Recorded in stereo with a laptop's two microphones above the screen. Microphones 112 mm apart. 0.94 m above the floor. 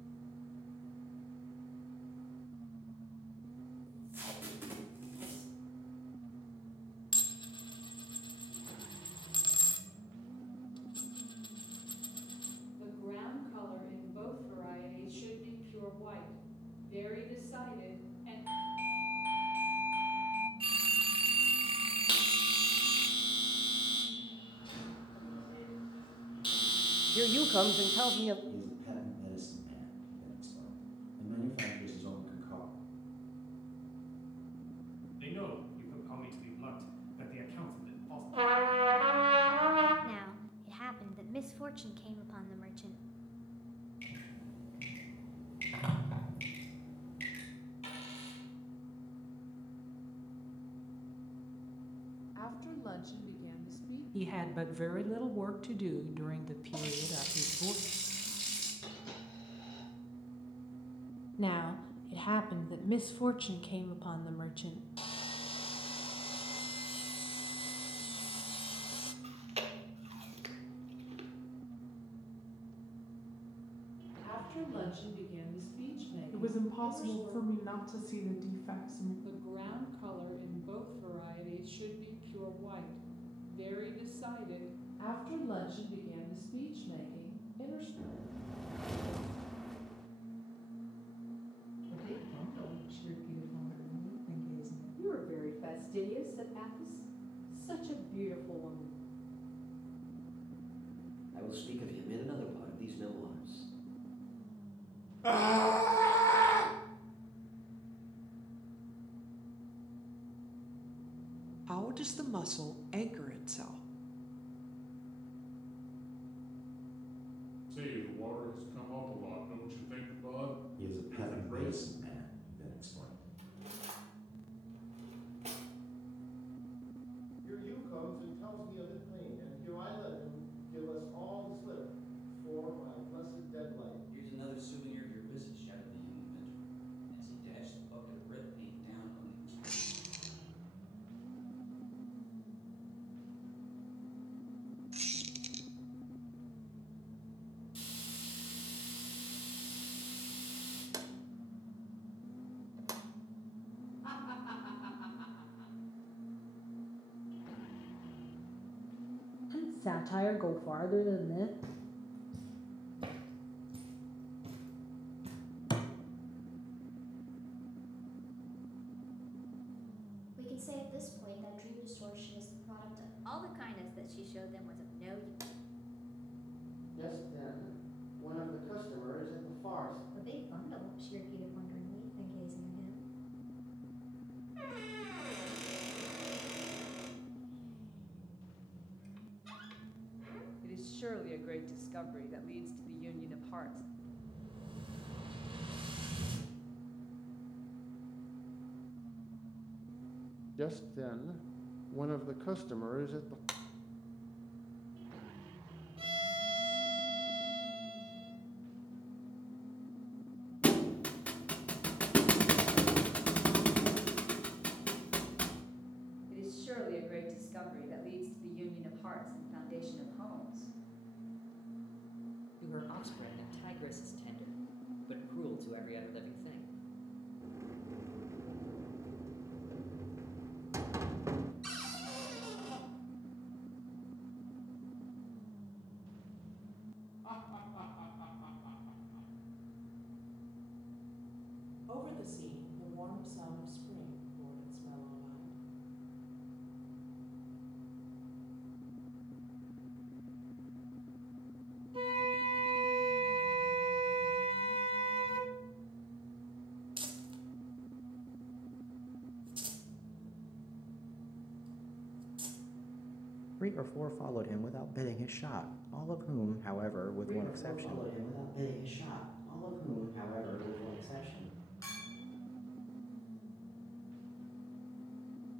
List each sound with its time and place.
3.9 s tape being pulled: 20° right (ahead or behind), 2 m
7.1 s dishes clattering: 45° left (ahead or behind), 0.6 m
12.8 s a woman speaking: 80° left, 5.5 m
18.5 s a doorbell: 20° right (ahead or behind), 0.6 m
20.6 s a phone ringing: 55° right (ahead or behind), 0.7 m
22.1 s a bell: 50° left (ahead or behind), 1.9 m
27.1 s a man speaking: 15° right (ahead or behind), 0.7 m
28.5 s a man speaking: 75° right (ahead or behind), 3.5 m
31.6 s a finger snap: 40° left (ahead or behind), 6 m
35.2 s a man speaking: 55° left (ahead or behind), 6 m
38.3 s a trumpet: 60° right (ahead or behind), 1.4 m
40.0 s a woman speaking: 5° right (ahead or behind), 1.0 m
44.0 s dripping: 15° left (ahead or behind), 4 m
47.8 s a dropped coin: 85° left, 3 m
52.4 s a woman speaking: 35° left (ahead or behind), 1.3 m
54.1 s a woman speaking: centre (ahead or behind), 0.9 m
56.7 s a running tap: 10° left (ahead or behind), 3 m
58.8 s a dropped coin: 40° left (ahead or behind), 5.5 m
61.4 s a woman speaking: 50° left (ahead or behind), 0.8 m
65.0 s sawing: 55° left (ahead or behind), 0.5 m
69.2 s chewing: 75° right (ahead or behind), 1.2 m
74.2 s a woman speaking: 75° left (ahead or behind), 5 m
76.3 s a woman speaking: 35° left (ahead or behind), 1.0 m
79.2 s a woman speaking: 55° right (ahead or behind), 1.7 m
85.0 s a woman speaking: 55° left (ahead or behind), 1.6 m
88.0 s a whoosh: centre (ahead or behind), 0.9 m
91.9 s a woman speaking: 55° left (ahead or behind), 6 m
95.0 s a woman speaking: 45° left (ahead or behind), 6.5 m
101.3 s a man speaking: 15° right (ahead or behind), 2 m
105.2 s a scream: 25° left (ahead or behind), 1.7 m
111.7 s a woman speaking: 10° right (ahead or behind), 0.8 m
117.7 s a man speaking: 5° right (ahead or behind), 4 m
120.8 s a man speaking: 20° right (ahead or behind), 3.5 m
123.4 s cutlery clinking: 90° right, 1.7 m
127.4 s a man speaking: 25° left (ahead or behind), 4 m
134.1 s a man speaking: 70° left (ahead or behind), 4 m
139.6 s a squeak: 10° left (ahead or behind), 1.2 m
144.9 s a squeak: 75° right (ahead or behind), 0.6 m
147.8 s frying: 55° left (ahead or behind), 4 m
150.9 s a drawer: 30° right (ahead or behind), 1.1 m
154.0 s laughter: 40° left (ahead or behind), 4.5 m
159.5 s a woman speaking: 30° left (ahead or behind), 0.7 m
161.6 s footsteps: 25° right (ahead or behind), 1.6 m; by 165.4 s 65° right (ahead or behind), 2 m
165.7 s a thud: 45° left (ahead or behind), 1.0 m
170.4 s a woman speaking: 25° right (ahead or behind), 2.5 m
173.2 s a woman speaking: centre (ahead or behind), 2.5 m
175.4 s a drawer: 30° right (ahead or behind), 0.9 m
177.0 s a man speaking: 55° left (ahead or behind), 3 m
180.1 s a woman speaking: 55° left (ahead or behind), 6 m
184.6 s a squeak: centre (ahead or behind), 2.5 m
190.6 s a woman speaking: 5° left (ahead or behind), 0.9 m
194.0 s an explosion: 50° right (ahead or behind), 2.5 m
200.6 s a man speaking: centre (ahead or behind), 0.5 m
203.5 s a clap: 5° right (ahead or behind), 1.0 m
206.0 s a violin: 55° right (ahead or behind), 1.9 m
210.6 s a thud: 10° left (ahead or behind), 0.7 m
216.3 s a woman speaking: 5° right (ahead or behind), 1.5 m
222.6 s a man speaking: 60° left (ahead or behind), 1.3 m
227.4 s a sliding door: 25° right (ahead or behind), 0.6 m
231.6 s a cupboard door: 10° left (ahead or behind), 3.5 m
237.2 s laughter: 55° left (ahead or behind), 2 m
241.9 s a woman speaking: 60° right (ahead or behind), 3 m
251.9 s a flute: 50° right (ahead or behind), 1.8 m
257.0 s crumpling: 50° right (ahead or behind), 0.9 m
263.6 s a man speaking: 25° left (ahead or behind), 0.5 m
267.3 s a man speaking: 70° left (ahead or behind), 3.5 m
271.8 s a clink: 30° left (ahead or behind), 2.5 m